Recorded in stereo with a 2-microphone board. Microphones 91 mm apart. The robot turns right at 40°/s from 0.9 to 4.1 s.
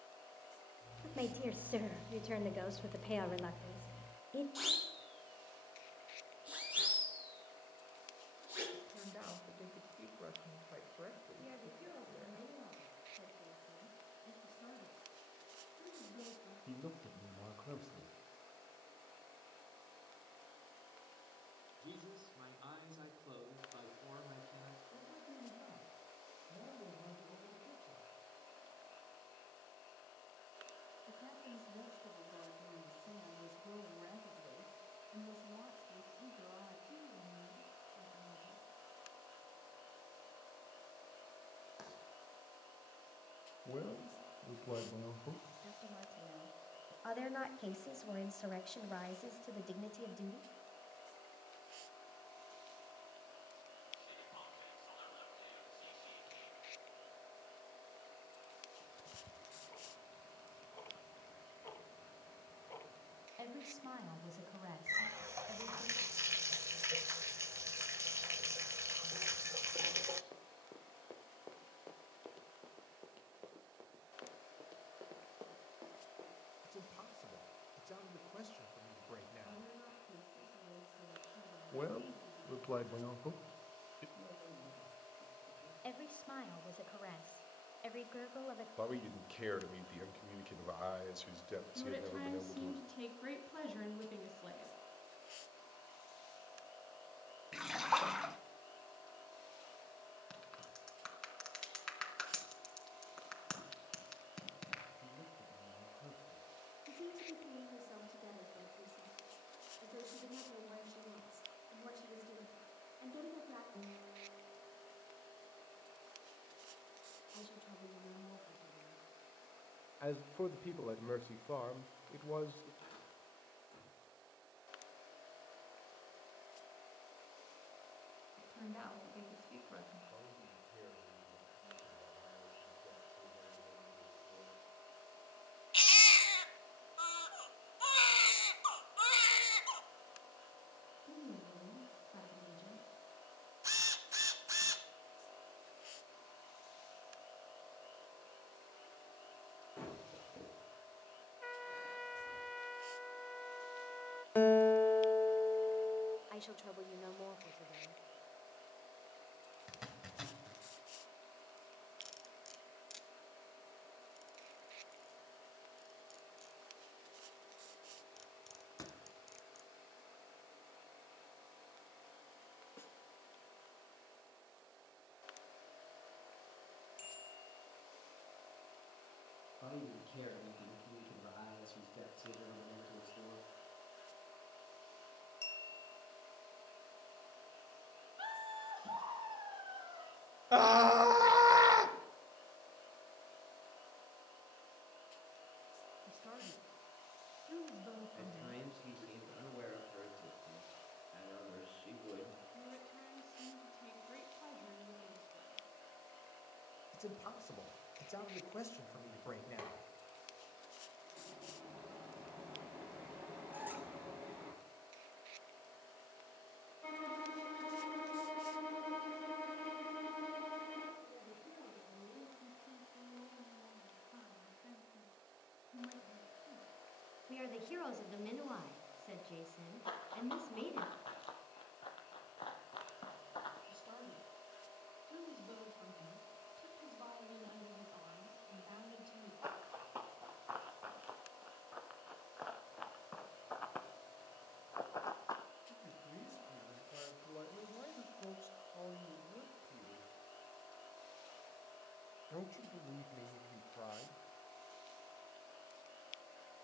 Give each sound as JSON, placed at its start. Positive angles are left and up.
{"t": 1.0, "sound": "a woman speaking", "side_deg": -25, "distance_m": 1.4}
{"t": 4.5, "sound": "a siren", "side_deg": 0, "distance_m": 4.0}
{"t": 8.7, "sound": "a woman speaking", "side_deg": -10, "distance_m": 1.4}
{"t": 11.4, "sound": "a woman speaking", "side_deg": -15, "distance_m": 7.0}
{"t": 14.4, "sound": "a woman speaking", "side_deg": 55, "distance_m": 4.5}
{"t": 16.7, "sound": "a man speaking", "side_deg": -5, "distance_m": 1.8}
{"t": 21.8, "sound": "a man speaking", "side_deg": -55, "distance_m": 3.0}
{"t": 24.9, "sound": "a man speaking", "side_deg": 25, "distance_m": 8.0}
{"t": 31.1, "sound": "a woman speaking", "side_deg": -35, "distance_m": 1.9}
{"t": 36.9, "sound": "a woman speaking", "side_deg": -25, "distance_m": 3.5}
{"t": 41.8, "sound": "writing", "side_deg": -5, "distance_m": 5.5}
{"t": 43.6, "sound": "a man speaking", "side_deg": 40, "distance_m": 1.3}
{"t": 45.6, "sound": "a woman speaking", "side_deg": -25, "distance_m": 1.4}
{"t": 47.0, "sound": "a woman speaking", "side_deg": 5, "distance_m": 1.7}
{"t": 54.0, "sound": "whispering", "side_deg": 65, "distance_m": 3.5}
{"t": 58.8, "sound": "ticking", "side_deg": 30, "distance_m": 0.9}
{"t": 63.4, "sound": "a woman speaking", "side_deg": -40, "distance_m": 3.0}
{"t": 64.9, "sound": "a running tap", "side_deg": -30, "distance_m": 0.8}
{"t": 70.3, "sound": "running footsteps", "side_deg": 45, "distance_m": 2.0}
{"t": 76.6, "sound": "a man speaking", "side_deg": 0, "distance_m": 1.3}
{"t": 79.4, "sound": "a woman speaking", "side_deg": 0, "distance_m": 4.5}
{"t": 81.7, "sound": "a man speaking", "side_deg": 15, "distance_m": 1.2}
{"t": 84.2, "sound": "a man speaking", "side_deg": -20, "distance_m": 7.0}
{"t": 85.8, "sound": "a woman speaking", "side_deg": 15, "distance_m": 1.3}
{"t": 88.8, "sound": "a man speaking", "side_deg": -5, "distance_m": 1.4}
{"t": 91.8, "sound": "a woman speaking", "side_deg": 5, "distance_m": 3.5}
{"t": 97.5, "sound": "a splash", "side_deg": -5, "distance_m": 1.0}
{"t": 100.3, "sound": "a crack", "side_deg": 5, "distance_m": 3.5}
{"t": 105.0, "sound": "a man speaking", "side_deg": 15, "distance_m": 2.0}
{"t": 106.9, "sound": "a woman speaking", "side_deg": -45, "distance_m": 4.0}
{"t": 113.7, "sound": "a guitar", "side_deg": -20, "distance_m": 6.0}
{"t": 117.3, "sound": "a woman speaking", "side_deg": 65, "distance_m": 3.5}
{"t": 120.0, "sound": "a man speaking", "side_deg": 20, "distance_m": 0.9}
{"t": 122.8, "sound": "a cupboard door", "side_deg": 85, "distance_m": 7.5}
{"t": 128.4, "sound": "a woman speaking", "side_deg": -5, "distance_m": 3.5}
{"t": 130.1, "sound": "a man speaking", "side_deg": -30, "distance_m": 7.5}
{"t": 135.7, "sound": "a baby crying", "side_deg": 80, "distance_m": 1.1}
{"t": 141.1, "sound": "a woman speaking", "side_deg": 55, "distance_m": 4.0}
{"t": 143.6, "sound": "a drill", "side_deg": -35, "distance_m": 1.4}
{"t": 149.8, "sound": "breathing", "side_deg": 20, "distance_m": 6.0}
{"t": 151.4, "sound": "a trumpet", "side_deg": 5, "distance_m": 0.5}
{"t": 154.3, "sound": "a guitar", "side_deg": 20, "distance_m": 1.4}
{"t": 156.3, "sound": "a woman speaking", "side_deg": -5, "distance_m": 0.9}
{"t": 159.7, "sound": "a zipper", "side_deg": -5, "distance_m": 2.0}
{"t": 162.0, "sound": "cutlery clinking", "side_deg": 5, "distance_m": 1.1}
{"t": 168.8, "sound": "a door slam", "side_deg": 40, "distance_m": 2.5}
{"t": 172.8, "sound": "a snare drum", "side_deg": 25, "distance_m": 1.6}
{"t": 177.0, "sound": "a bicycle bell", "side_deg": 75, "distance_m": 6.5}
{"t": 179.6, "sound": "a man speaking", "side_deg": 70, "distance_m": 4.5}
{"t": 185.4, "sound": "a clink", "side_deg": 30, "distance_m": 2.0}
{"t": 188.2, "sound": "laughter", "side_deg": -55, "distance_m": 3.0}
{"t": 190.5, "sound": "a scream", "side_deg": -45, "distance_m": 1.8}
{"t": 196.1, "sound": "a woman speaking", "side_deg": -15, "distance_m": 2.5}
{"t": 198.2, "sound": "a man speaking", "side_deg": -5, "distance_m": 6.5}
{"t": 202.5, "sound": "a woman speaking", "side_deg": 5, "distance_m": 4.0}
{"t": 206.9, "sound": "a man speaking", "side_deg": 30, "distance_m": 1.8}
{"t": 209.6, "sound": "boiling", "side_deg": -20, "distance_m": 5.5}
{"t": 213.5, "sound": "a squeak", "side_deg": -20, "distance_m": 1.4}
{"t": 216.8, "sound": "a violin", "side_deg": 20, "distance_m": 7.5}
{"t": 221.0, "sound": "a woman speaking", "side_deg": 55, "distance_m": 8.5}
{"t": 222.4, "sound": "a woman speaking", "side_deg": -15, "distance_m": 4.5}
{"t": 227.3, "sound": "a woman speaking", "side_deg": 5, "distance_m": 2.5}
{"t": 229.8, "sound": "running footsteps", "side_deg": 70, "distance_m": 3.5}
{"t": 233.7, "sound": "a woman speaking", "side_deg": -60, "distance_m": 3.0}
{"t": 239.4, "sound": "running footsteps", "side_deg": -30, "distance_m": 3.0}
{"t": 245.7, "sound": "a man speaking", "side_deg": 30, "distance_m": 2.0}
{"t": 252.3, "sound": "a man speaking", "side_deg": 35, "distance_m": 1.3}